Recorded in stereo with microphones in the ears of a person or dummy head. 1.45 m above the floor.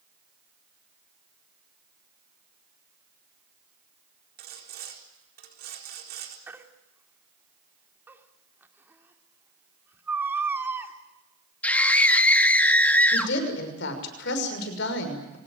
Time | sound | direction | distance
4.4 | sawing | 50° right (ahead or behind) | 3.5 m
6.5 | a baby crying | 10° right (ahead or behind) | 2 m
11.6 | a scream | 5° left (ahead or behind) | 3 m
13.1 | a woman speaking | 70° left (ahead or behind) | 6 m